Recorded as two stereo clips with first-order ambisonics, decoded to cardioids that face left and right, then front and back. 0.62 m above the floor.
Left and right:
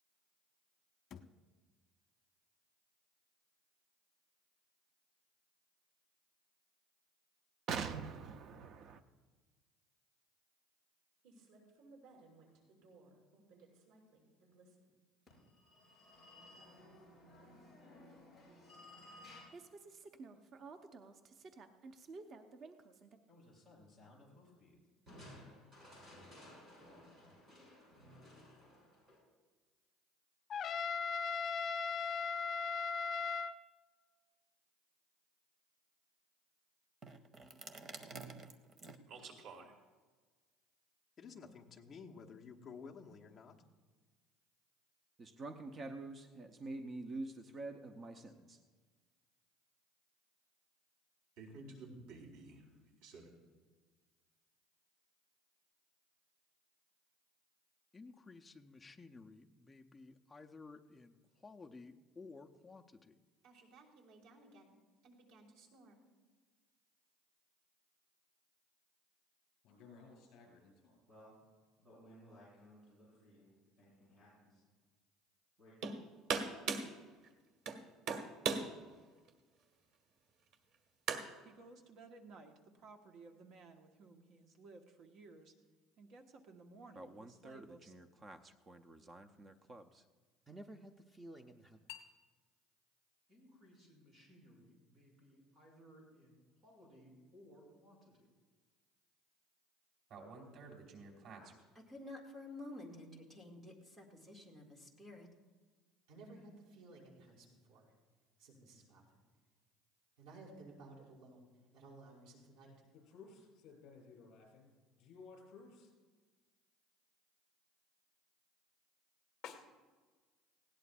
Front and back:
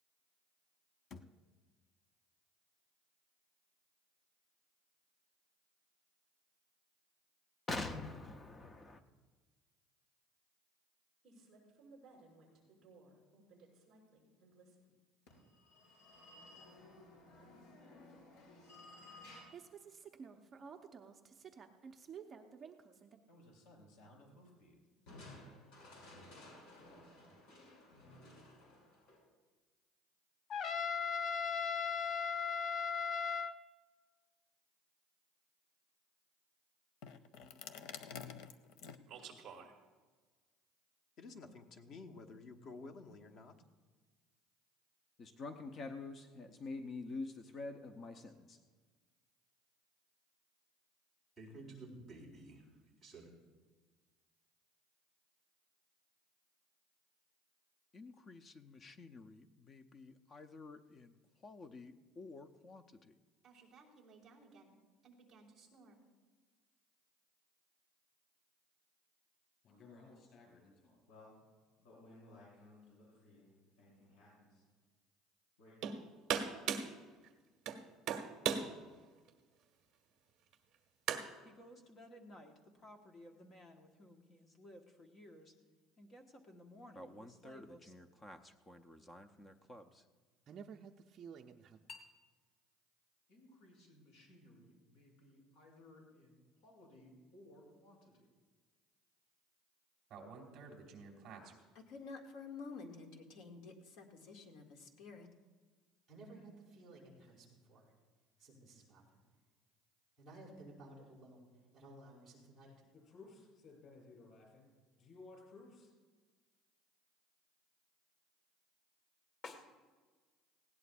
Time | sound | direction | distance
1.1 | a thud | 50° left | 0.6 m
7.7 | an explosion | 65° right | 0.6 m
11.2 | a woman speaking | 105° right | 6.5 m
15.3 | a phone ringing | 10° right | 6.5 m
19.5 | a woman speaking | 125° right | 0.8 m
23.3 | a man speaking | 5° right | 5.5 m
25.1 | crushing | 20° right | 6.5 m
30.5 | a trumpet | 45° left | 0.5 m
37.0 | dripping | 25° right | 0.7 m
39.1 | a man speaking | 120° right | 2.5 m
41.2 | a man speaking | 30° left | 1.1 m
45.2 | a man speaking | 35° right | 0.7 m
51.4 | a man speaking | 95° right | 4.5 m
57.9 | a man speaking | 25° left | 0.5 m
63.4 | a woman speaking | 105° right | 3 m
69.6 | a man speaking | 50° left | 8.5 m
71.1 | a man speaking | 10° right | 7 m
75.8 | hammering | 130° right | 1.3 m
81.5 | a woman speaking | 60° right | 1.2 m
87.0 | a man speaking | 55° right | 0.6 m
90.5 | a man speaking | 160° right | 0.6 m
91.9 | a clink | 55° left | 2.5 m
93.3 | a man speaking | 25° right | 6 m
100.1 | a man speaking | 130° right | 3.5 m
101.8 | a woman speaking | 10° right | 1.9 m
106.1 | a man speaking | 100° right | 5 m
112.9 | a man speaking | 50° left | 6 m
119.4 | a snare drum | 35° left | 2 m